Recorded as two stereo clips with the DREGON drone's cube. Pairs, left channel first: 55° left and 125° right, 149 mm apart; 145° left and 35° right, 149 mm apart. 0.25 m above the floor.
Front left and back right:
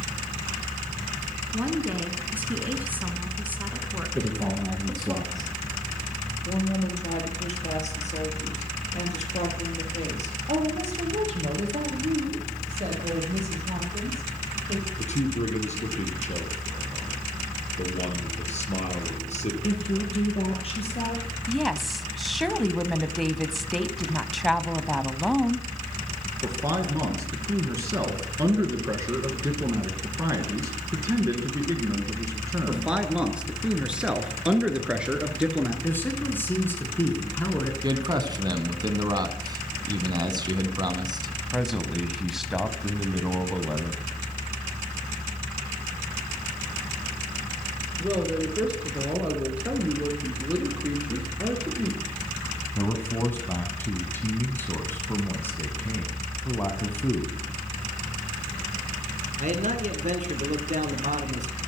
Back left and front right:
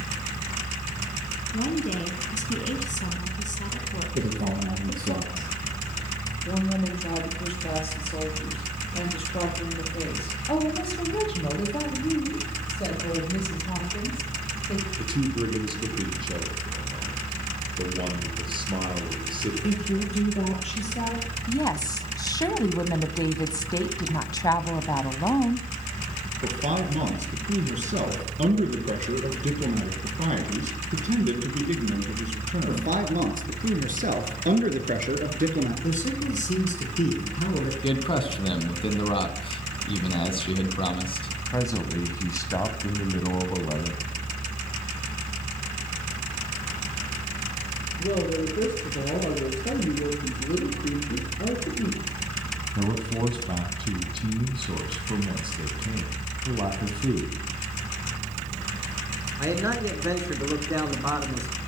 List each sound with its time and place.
1.5 s a woman speaking: 160° left, 2 m
4.2 s a man speaking: 35° right, 4 m
6.5 s a woman speaking: 95° left, 6 m
10.5 s a woman speaking: 165° right, 6.5 m
15.0 s a man speaking: 20° left, 3.5 m
19.6 s a woman speaking: 105° left, 5.5 m
21.5 s a woman speaking: 145° left, 1.0 m
26.4 s a man speaking: 55° right, 3.5 m
32.7 s a man speaking: 40° right, 2.5 m
35.8 s a man speaking: 130° left, 3 m
37.8 s a man speaking: 175° right, 2.0 m
41.5 s a man speaking: 150° left, 1.5 m
48.0 s a woman speaking: 155° left, 4 m
52.8 s a man speaking: 10° right, 1.6 m
59.4 s a man speaking: 105° right, 2.5 m